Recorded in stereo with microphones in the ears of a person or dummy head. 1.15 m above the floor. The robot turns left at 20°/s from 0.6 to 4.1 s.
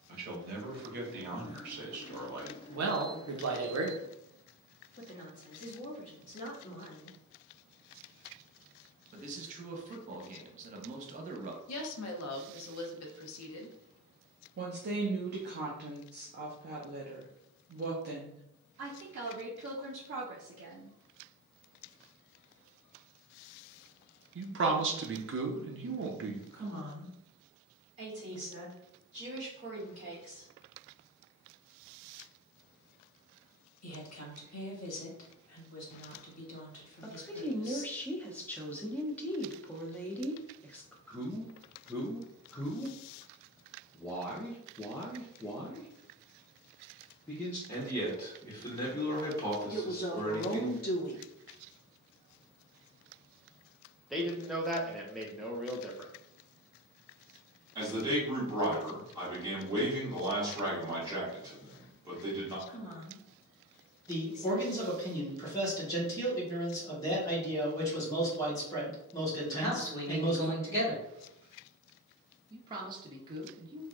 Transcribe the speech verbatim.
I shall never forget the honor, says Starlight. Well, replied Edward. But the nonsense is Warburton's, not mine. But this is true of football games and of most other rubs. Yes, my love, as Elizabeth proceeded. Once they knew the contents of that letter, what then? I think I'll read Pilgrim's Progress again. You promised to be good, and you won't do. Come on. Ate Easter. Jewish Purim cakes. He had come to pay a visit, and was not to be daunted from his goods. A pretty nurse she has chosen, indeed, poor lady. Who? Who? Who? Why? Why? Why? Begins. And yet, if the nebular hypothesis it was or anything... own doing. They didn't know that, and it made no real difference. As the day grew brighter, I began waving the last rag of my jacket to them, but they did not. Come on. The organs of opinion professed a genteel ignorance of that idea which was most widespread, most intense, and most going together. You promised to be good, and you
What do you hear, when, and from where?
0.1 s a man speaking: 55° right, 1.2 m; by 2.6 s 95° right, 1.2 m
2.7 s a man speaking: 85° right, 0.7 m; by 4.0 s 70° right (ahead or behind), 0.7 m
5.0 s a woman speaking: 45° left (ahead or behind), 1.4 m
9.1 s a man speaking: 45° right (ahead or behind), 0.8 m
11.7 s a woman speaking: 85° left, 0.7 m
14.6 s a woman speaking: 45° right (ahead or behind), 0.5 m
18.8 s a woman speaking: 55° right (ahead or behind), 0.7 m
24.4 s a man speaking: 55° right (ahead or behind), 0.6 m
26.5 s a woman speaking: 35° right (ahead or behind), 1.2 m
28.0 s a woman speaking: 30° right (ahead or behind), 1.4 m
33.8 s a woman speaking: 85° left, 1.5 m
37.0 s a woman speaking: 5° left (ahead or behind), 0.6 m
41.1 s a man speaking: 15° left (ahead or behind), 0.5 m
47.7 s a man speaking: 10° left (ahead or behind), 0.8 m
49.7 s a woman speaking: 50° left (ahead or behind), 0.7 m
54.1 s a man speaking: centre (ahead or behind), 0.6 m
57.8 s a man speaking: 15° right (ahead or behind), 1.5 m
62.7 s a woman speaking: 40° left (ahead or behind), 1.1 m
64.1 s a man speaking: 20° left (ahead or behind), 1.1 m
69.5 s a man speaking: 20° left (ahead or behind), 1.4 m
72.5 s a man speaking: 25° right (ahead or behind), 0.5 m